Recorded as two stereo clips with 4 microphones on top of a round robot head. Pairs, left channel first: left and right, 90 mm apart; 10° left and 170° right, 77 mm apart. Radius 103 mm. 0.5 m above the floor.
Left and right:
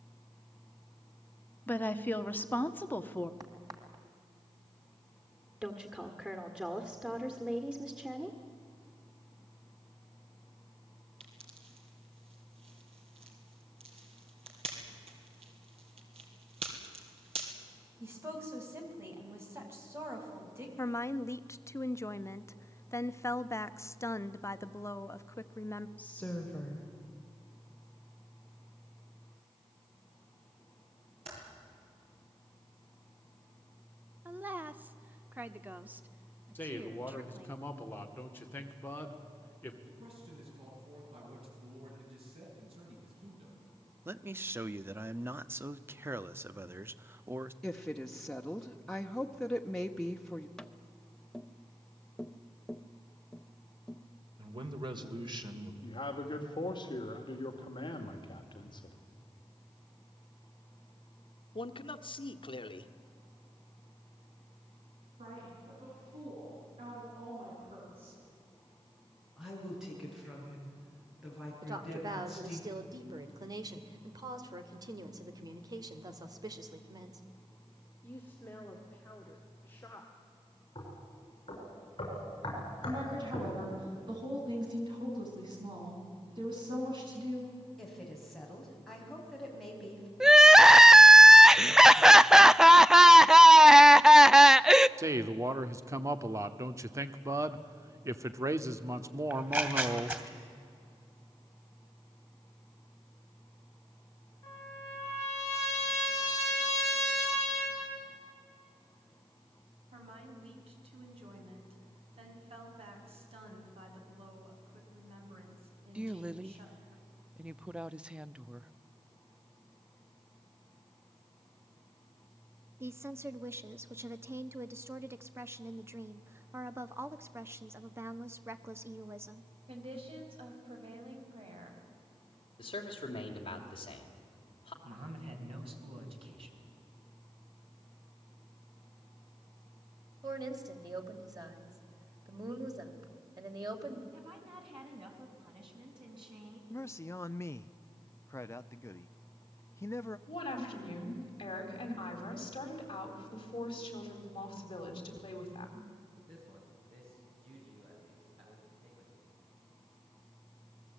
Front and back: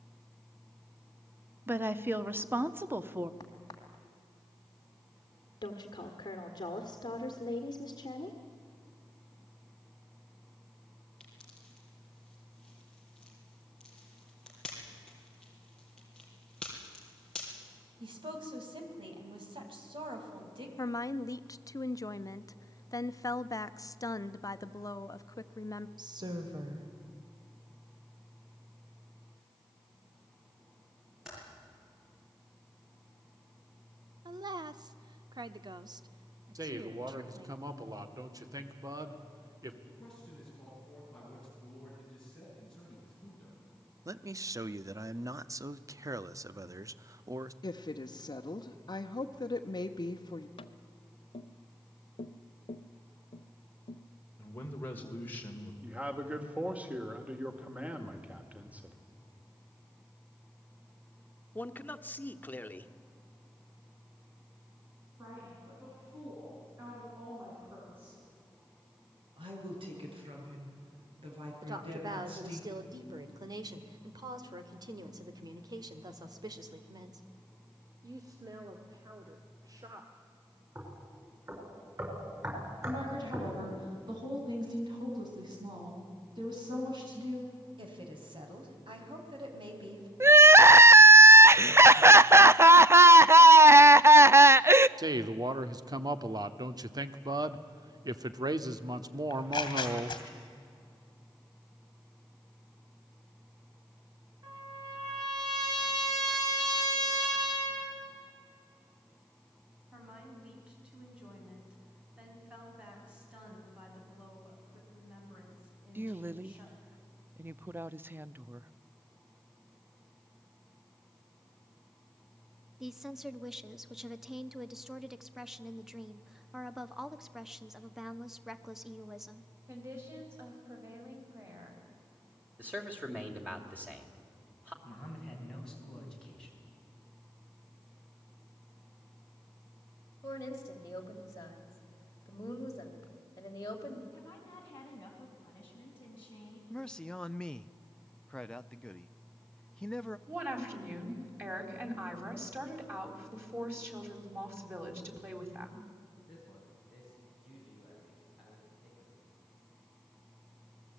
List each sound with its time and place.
1.7 s a woman speaking: 145° left, 1.2 m
3.4 s a crack: 40° right, 2.5 m
5.6 s a woman speaking: 10° right, 1.8 m
11.2 s a pop: 75° right, 3.5 m
18.0 s a woman speaking: 155° right, 4 m
20.8 s a woman speaking: 40° left, 1.0 m
26.0 s a woman speaking: 160° left, 2.5 m
31.2 s typing on a keyboard: 85° right, 8 m
34.2 s a woman speaking: 160° right, 1.1 m
36.5 s a man speaking: 155° left, 2 m
39.8 s a man speaking: 75° right, 8 m
44.0 s a man speaking: 145° right, 0.8 m
47.6 s a woman speaking: 5° left, 1.1 m
50.6 s tapping: 5° left, 0.9 m
54.4 s a man speaking: 55° right, 2.5 m
55.8 s a man speaking: 115° left, 1.9 m
61.5 s a man speaking: 75° left, 1.3 m
65.2 s a woman speaking: 105° right, 7 m
69.4 s a woman speaking: straight behind, 7 m
71.6 s a woman speaking: 135° right, 2 m
78.0 s a woman speaking: 155° left, 2.0 m
80.8 s knocking: 135° left, 6.5 m
82.8 s a woman speaking: 135° right, 5.5 m
87.8 s a woman speaking: 175° left, 4.5 m
90.2 s crying: 170° right, 0.6 m
95.0 s a man speaking: 145° right, 1.1 m
99.3 s tearing paper: 20° right, 2.5 m
104.4 s a trumpet: 150° left, 6 m
109.9 s a woman speaking: 90° right, 5.5 m
116.0 s a woman speaking: 155° right, 0.7 m
122.8 s a woman speaking: 90° right, 1.1 m
129.7 s a woman speaking: 110° right, 4 m
132.6 s a man speaking: 120° left, 2.5 m
134.8 s a man speaking: 75° right, 4.5 m
140.2 s a woman speaking: 45° right, 3 m
144.1 s a woman speaking: 60° right, 4.5 m
146.7 s a man speaking: 75° left, 0.7 m
150.3 s a woman speaking: 125° left, 4 m
156.2 s a man speaking: 85° right, 5 m